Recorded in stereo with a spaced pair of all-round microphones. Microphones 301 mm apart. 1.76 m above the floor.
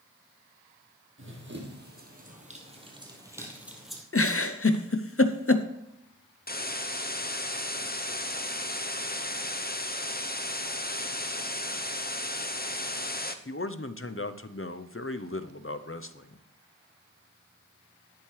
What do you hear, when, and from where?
1.2 s running footsteps: 40° right (ahead or behind), 3 m; by 4.0 s centre (ahead or behind), 2.5 m
4.1 s a giggle: 45° left (ahead or behind), 0.6 m
6.5 s a hiss: 30° left (ahead or behind), 0.7 m
13.4 s a man speaking: 45° left (ahead or behind), 0.7 m